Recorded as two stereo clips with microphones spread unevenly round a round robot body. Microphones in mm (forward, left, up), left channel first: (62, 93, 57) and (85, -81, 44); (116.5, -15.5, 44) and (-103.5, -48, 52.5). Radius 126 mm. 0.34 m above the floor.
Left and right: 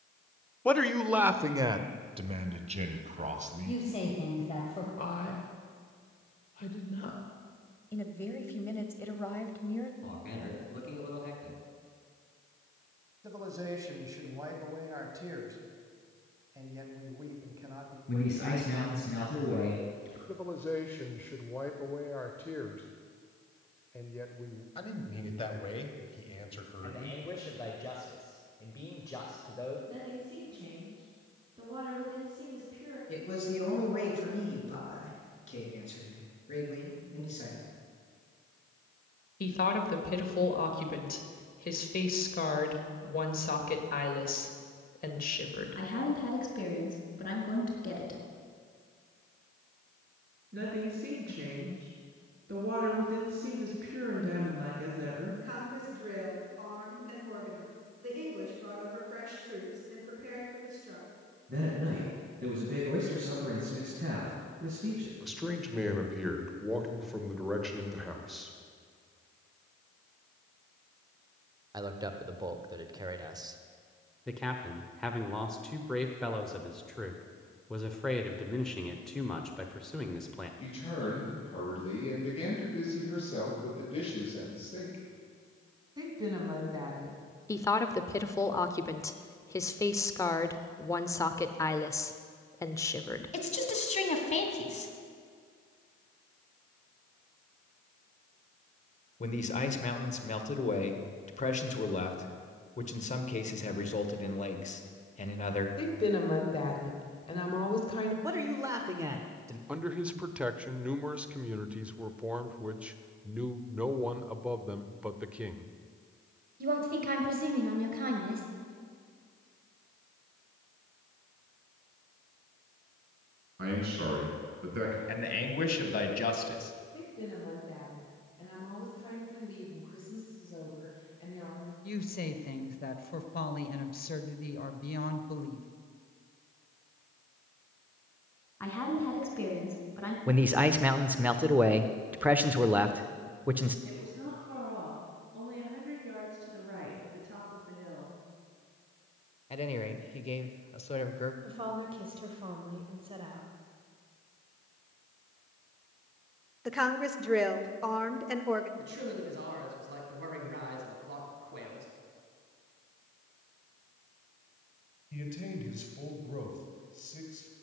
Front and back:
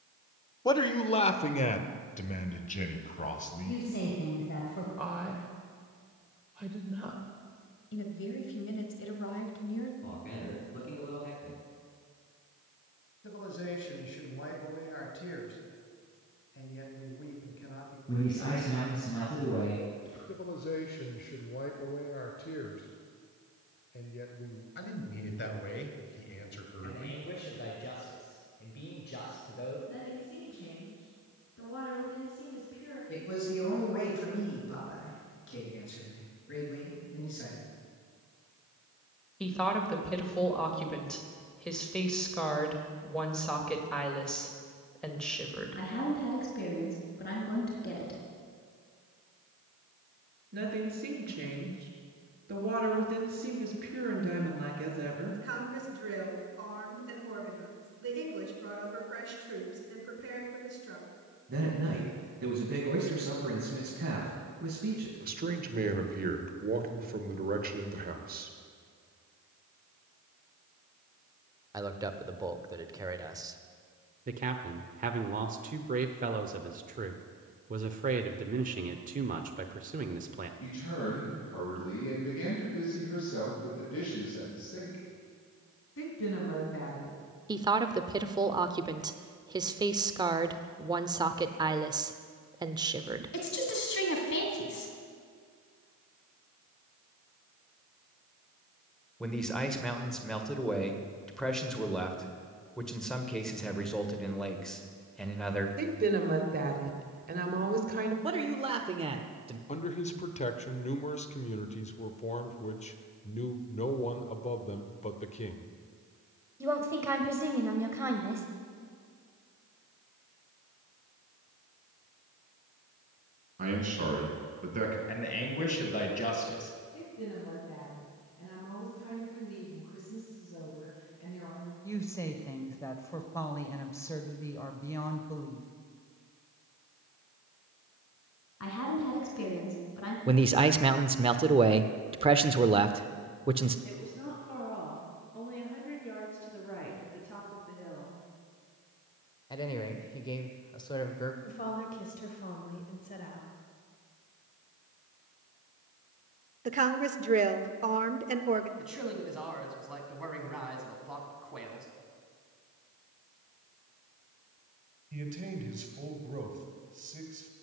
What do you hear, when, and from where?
0.7 s a man speaking: 25° left, 0.9 m; by 3.8 s 45° right, 2.5 m
3.6 s a woman speaking: 45° left, 2 m
5.0 s a woman speaking: 100° left, 1.4 m
7.9 s a woman speaking: 20° left, 2 m
10.0 s a man speaking: 65° left, 4.5 m
13.2 s a man speaking: 15° right, 2.5 m
18.1 s a man speaking: 80° left, 4.5 m
20.3 s a man speaking: 20° left, 1.3 m
24.8 s a man speaking: 40° left, 2 m
26.8 s a man speaking: 30° left, 2 m
29.9 s a woman speaking: 20° right, 4.5 m
33.1 s a man speaking: 50° left, 7 m
39.4 s a woman speaking: 95° left, 2.0 m
45.8 s a woman speaking: 60° left, 4 m
50.5 s a woman speaking: 125° right, 5 m
55.3 s a woman speaking: 135° right, 5 m
61.5 s a man speaking: 130° right, 3 m
65.2 s a man speaking: 165° right, 1.7 m
71.7 s a man speaking: 110° right, 1.1 m
74.3 s a man speaking: 170° right, 1.0 m
80.6 s a man speaking: 40° left, 8 m
86.0 s a woman speaking: 15° right, 4 m
87.5 s a woman speaking: 150° left, 0.8 m
93.3 s a woman speaking: 50° left, 2.5 m
99.2 s a man speaking: 90° left, 1.6 m
105.8 s a woman speaking: 155° left, 1.9 m
108.2 s a man speaking: 130° right, 1.0 m
109.7 s a man speaking: 10° right, 1.1 m
116.6 s a woman speaking: 95° right, 1.8 m
123.6 s a man speaking: 115° right, 3.5 m
125.1 s a man speaking: 65° left, 2.5 m
126.9 s a woman speaking: 35° left, 7 m
131.8 s a woman speaking: 80° left, 1.4 m
138.6 s a woman speaking: 20° left, 4 m
140.3 s a man speaking: 140° right, 0.9 m
143.8 s a woman speaking: 75° right, 6.5 m
149.5 s a man speaking: 65° left, 1.2 m
151.4 s a woman speaking: 35° right, 1.7 m
156.7 s a woman speaking: 160° right, 0.9 m
158.8 s a man speaking: 85° right, 3.5 m
165.1 s a man speaking: 140° left, 2 m